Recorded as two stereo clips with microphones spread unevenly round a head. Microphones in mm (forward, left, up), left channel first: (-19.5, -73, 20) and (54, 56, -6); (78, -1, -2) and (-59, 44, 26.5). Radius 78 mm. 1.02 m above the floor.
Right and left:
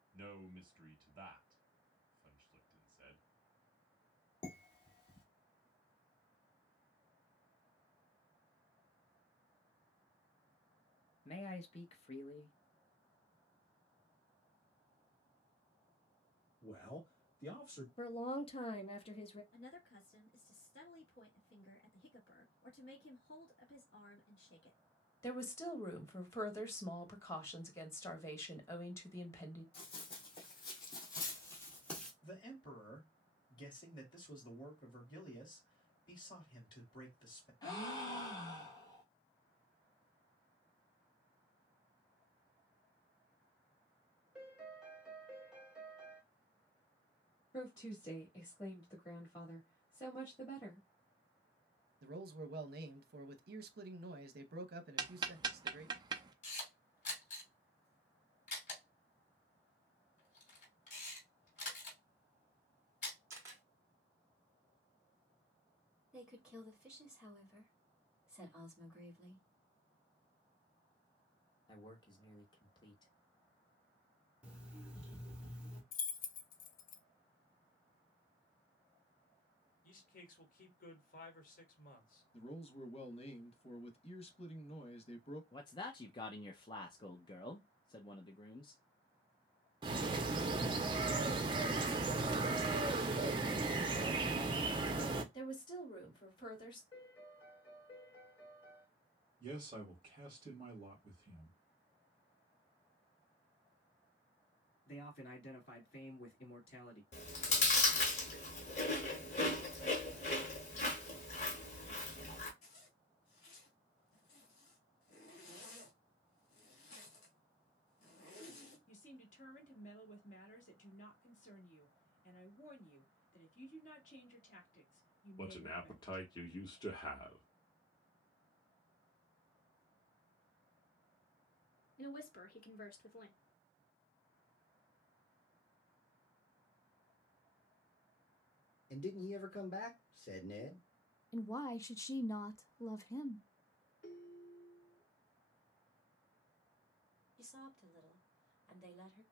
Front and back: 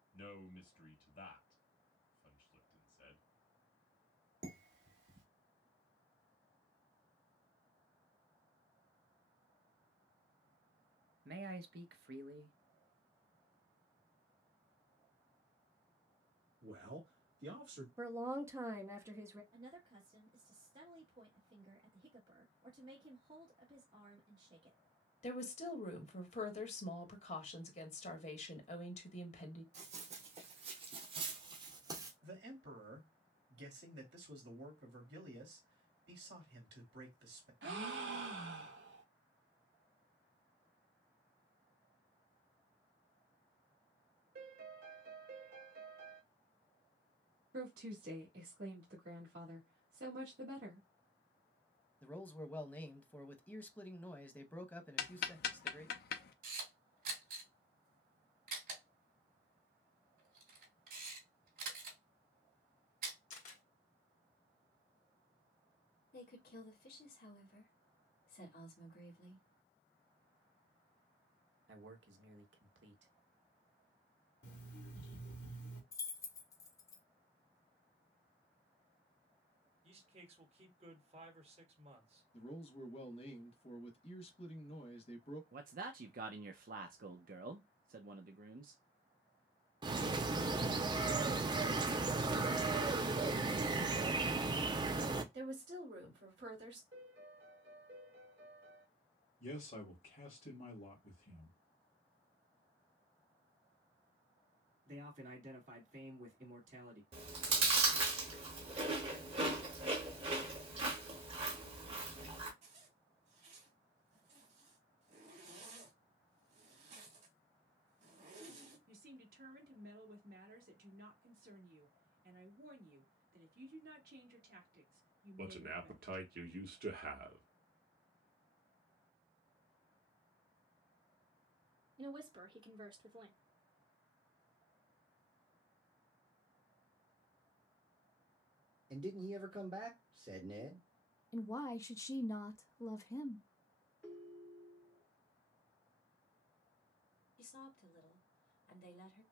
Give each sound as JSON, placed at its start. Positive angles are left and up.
{"t": 0.1, "sound": "a man speaking", "azimuth_deg": 5, "distance_m": 2.0}
{"t": 4.4, "sound": "dishes clattering", "azimuth_deg": -175, "distance_m": 1.5}
{"t": 11.2, "sound": "a man speaking", "azimuth_deg": -175, "distance_m": 0.8}
{"t": 16.6, "sound": "a man speaking", "azimuth_deg": 170, "distance_m": 1.6}
{"t": 18.0, "sound": "a woman speaking", "azimuth_deg": -120, "distance_m": 0.7}
{"t": 19.5, "sound": "a woman speaking", "azimuth_deg": -150, "distance_m": 1.6}
{"t": 25.2, "sound": "a woman speaking", "azimuth_deg": -45, "distance_m": 1.2}
{"t": 29.7, "sound": "running footsteps", "azimuth_deg": -165, "distance_m": 2.5}
{"t": 32.2, "sound": "a man speaking", "azimuth_deg": 175, "distance_m": 2.5}
{"t": 37.6, "sound": "a gasp", "azimuth_deg": 170, "distance_m": 1.0}
{"t": 44.4, "sound": "a piano", "azimuth_deg": 150, "distance_m": 0.9}
{"t": 47.5, "sound": "a woman speaking", "azimuth_deg": 170, "distance_m": 1.8}
{"t": 52.0, "sound": "a man speaking", "azimuth_deg": 55, "distance_m": 0.8}
{"t": 55.0, "sound": "ticking", "azimuth_deg": -5, "distance_m": 0.6}
{"t": 56.4, "sound": "a camera shutter", "azimuth_deg": -165, "distance_m": 3.0}
{"t": 63.3, "sound": "a camera shutter", "azimuth_deg": -5, "distance_m": 1.7}
{"t": 66.1, "sound": "a woman speaking", "azimuth_deg": -25, "distance_m": 1.5}
{"t": 71.7, "sound": "a man speaking", "azimuth_deg": 175, "distance_m": 1.1}
{"t": 74.4, "sound": "an alarm clock", "azimuth_deg": -25, "distance_m": 1.5}
{"t": 75.9, "sound": "keys jangling", "azimuth_deg": -90, "distance_m": 0.6}
{"t": 79.8, "sound": "a man speaking", "azimuth_deg": -150, "distance_m": 1.3}
{"t": 82.3, "sound": "a man speaking", "azimuth_deg": -70, "distance_m": 1.0}
{"t": 85.5, "sound": "a man speaking", "azimuth_deg": 180, "distance_m": 0.5}
{"t": 89.8, "sound": "a bird", "azimuth_deg": 125, "distance_m": 0.6}
{"t": 95.3, "sound": "a woman speaking", "azimuth_deg": 175, "distance_m": 2.5}
{"t": 96.9, "sound": "a piano", "azimuth_deg": -175, "distance_m": 2.5}
{"t": 99.4, "sound": "a man speaking", "azimuth_deg": 5, "distance_m": 1.9}
{"t": 104.9, "sound": "a man speaking", "azimuth_deg": -155, "distance_m": 2.0}
{"t": 107.1, "sound": "chewing", "azimuth_deg": -155, "distance_m": 1.3}
{"t": 112.6, "sound": "a zipper", "azimuth_deg": -155, "distance_m": 2.0}
{"t": 118.9, "sound": "a woman speaking", "azimuth_deg": -165, "distance_m": 1.6}
{"t": 125.4, "sound": "a man speaking", "azimuth_deg": 175, "distance_m": 1.0}
{"t": 132.0, "sound": "a woman speaking", "azimuth_deg": -135, "distance_m": 1.1}
{"t": 138.9, "sound": "a man speaking", "azimuth_deg": -135, "distance_m": 1.1}
{"t": 141.3, "sound": "a woman speaking", "azimuth_deg": -50, "distance_m": 0.6}
{"t": 144.0, "sound": "a ringtone", "azimuth_deg": -110, "distance_m": 1.0}
{"t": 147.4, "sound": "a woman speaking", "azimuth_deg": -25, "distance_m": 1.5}